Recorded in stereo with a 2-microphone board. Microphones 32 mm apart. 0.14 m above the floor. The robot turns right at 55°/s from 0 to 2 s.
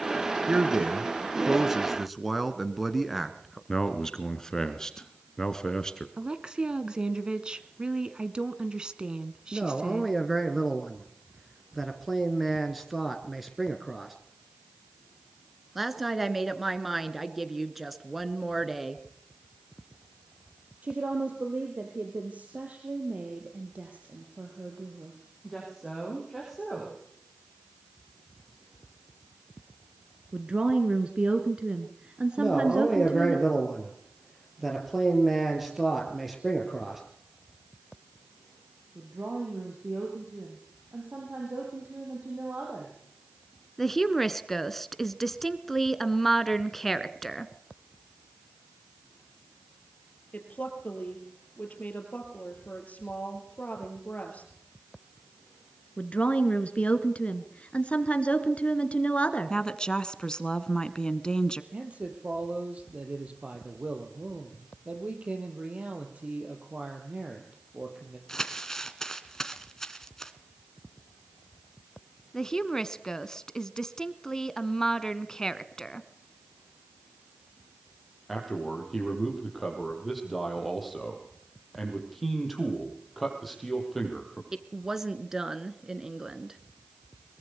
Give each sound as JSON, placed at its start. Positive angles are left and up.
{"t": 0.5, "sound": "a man speaking", "azimuth_deg": -85, "distance_m": 1.8}
{"t": 3.7, "sound": "a man speaking", "side_deg": 20, "distance_m": 1.8}
{"t": 6.2, "sound": "a woman speaking", "side_deg": -30, "distance_m": 1.4}
{"t": 9.5, "sound": "a man speaking", "side_deg": -5, "distance_m": 2.0}
{"t": 15.8, "sound": "a woman speaking", "side_deg": -5, "distance_m": 1.6}
{"t": 20.8, "sound": "a woman speaking", "side_deg": -55, "distance_m": 3.5}
{"t": 25.4, "sound": "a woman speaking", "side_deg": -10, "distance_m": 7.0}
{"t": 30.3, "sound": "a woman speaking", "side_deg": -35, "distance_m": 1.6}
{"t": 32.4, "sound": "a man speaking", "side_deg": -5, "distance_m": 4.0}
{"t": 39.0, "sound": "a woman speaking", "side_deg": -65, "distance_m": 6.5}
{"t": 43.8, "sound": "a woman speaking", "side_deg": 10, "distance_m": 1.4}
{"t": 50.3, "sound": "a woman speaking", "side_deg": 55, "distance_m": 4.0}
{"t": 56.0, "sound": "a woman speaking", "side_deg": 45, "distance_m": 1.9}
{"t": 59.5, "sound": "a woman speaking", "side_deg": 30, "distance_m": 1.3}
{"t": 61.7, "sound": "a man speaking", "side_deg": -45, "distance_m": 4.5}
{"t": 68.3, "sound": "crumpling", "side_deg": 15, "distance_m": 1.8}
{"t": 72.3, "sound": "a woman speaking", "side_deg": 20, "distance_m": 1.0}
{"t": 78.3, "sound": "a man speaking", "side_deg": 0, "distance_m": 6.0}
{"t": 84.5, "sound": "a woman speaking", "side_deg": -15, "distance_m": 1.5}